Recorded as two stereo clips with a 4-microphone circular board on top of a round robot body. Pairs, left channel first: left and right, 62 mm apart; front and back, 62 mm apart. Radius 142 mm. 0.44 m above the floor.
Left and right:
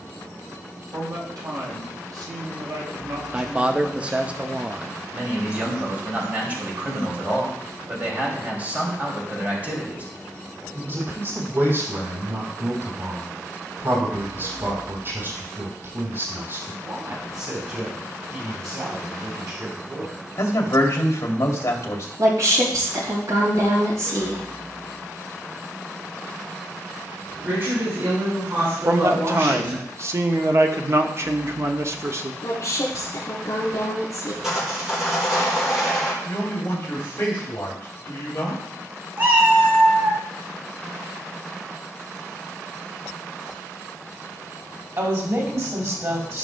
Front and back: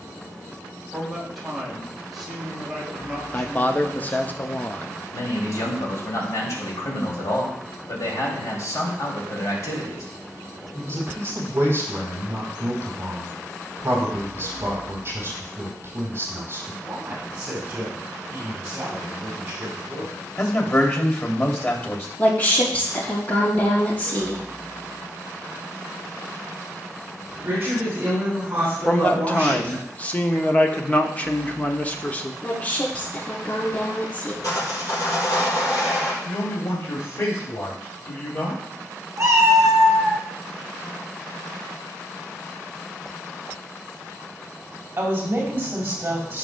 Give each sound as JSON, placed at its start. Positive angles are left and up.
{"t": 0.9, "sound": "a man speaking", "azimuth_deg": -95, "distance_m": 3.0}
{"t": 3.3, "sound": "a man speaking", "azimuth_deg": -35, "distance_m": 0.8}
{"t": 5.1, "sound": "a man speaking", "azimuth_deg": -25, "distance_m": 3.5}
{"t": 10.7, "sound": "a man speaking", "azimuth_deg": -135, "distance_m": 5.0}
{"t": 16.8, "sound": "a man speaking", "azimuth_deg": -110, "distance_m": 3.0}
{"t": 20.4, "sound": "a man speaking", "azimuth_deg": 50, "distance_m": 3.0}
{"t": 22.2, "sound": "a woman speaking", "azimuth_deg": -65, "distance_m": 3.5}
{"t": 27.4, "sound": "a woman speaking", "azimuth_deg": -120, "distance_m": 6.5}
{"t": 28.9, "sound": "a man speaking", "azimuth_deg": -60, "distance_m": 1.4}
{"t": 32.4, "sound": "a woman speaking", "azimuth_deg": 60, "distance_m": 4.0}
{"t": 34.4, "sound": "sawing", "azimuth_deg": -5, "distance_m": 5.5}
{"t": 36.2, "sound": "a man speaking", "azimuth_deg": 30, "distance_m": 3.5}
{"t": 39.2, "sound": "a cat meowing", "azimuth_deg": -140, "distance_m": 2.0}
{"t": 45.0, "sound": "a woman speaking", "azimuth_deg": -120, "distance_m": 4.5}